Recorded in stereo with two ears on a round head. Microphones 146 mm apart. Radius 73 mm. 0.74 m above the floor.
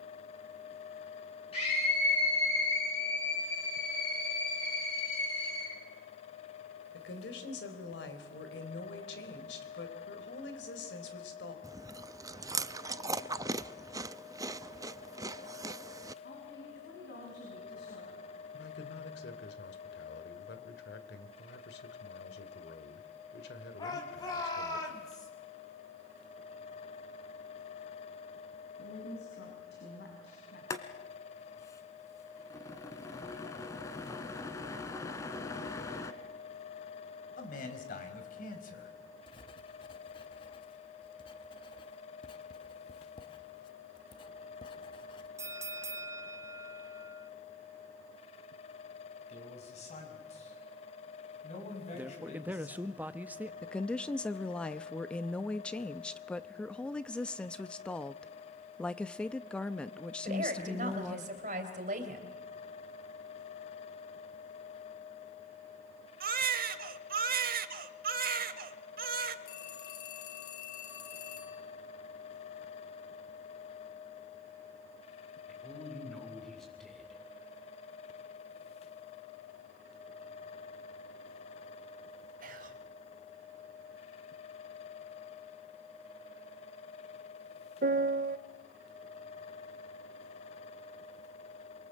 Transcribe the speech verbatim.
The conditions of her life were in no way changed, but her whole existence was dull. I could not accept his hospitality without retracting five or six miles of the road, which I had already passed. Winds dropped too much. A man is dying of cancer. There was a silence. No one Therefore, very soon bodies there. The conditions of her life were in no way changed, but her whole existence was dulled, like a faded garment which but seems Eric to be no longer. Did not let his surprise delay him.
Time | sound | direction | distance
1.5 | a scream | 40° left (ahead or behind) | 9 m
6.9 | a woman speaking | 80° left | 3.5 m
11.6 | chewing | 20° right (ahead or behind) | 0.5 m
16.2 | a woman speaking | 70° left (ahead or behind) | 7 m
18.5 | a man speaking | 75° left (ahead or behind) | 2.5 m
23.8 | a shout | 25° left (ahead or behind) | 5.5 m
28.8 | a woman speaking | 75° left (ahead or behind) | 5.5 m
30.7 | boiling | 20° left (ahead or behind) | 1.7 m
37.4 | a man speaking | 55° left (ahead or behind) | 4 m
39.3 | writing | 30° left (ahead or behind) | 1.3 m
45.4 | a bell | 15° right (ahead or behind) | 0.6 m
49.3 | a man speaking | 45° left (ahead or behind) | 7 m
51.9 | a man speaking | 10° right (ahead or behind) | 0.8 m
53.6 | a woman speaking | 5° left (ahead or behind) | 0.6 m
60.2 | a woman speaking | 50° right (ahead or behind) | 3.5 m
66.2 | a baby crying | 60° right (ahead or behind) | 1.0 m
69.5 | a phone ringing | 65° left (ahead or behind) | 3 m
75.5 | a man speaking | 5° left (ahead or behind) | 7.5 m
82.4 | whispering | 50° right (ahead or behind) | 2 m
87.8 | a piano | 60° right (ahead or behind) | 0.8 m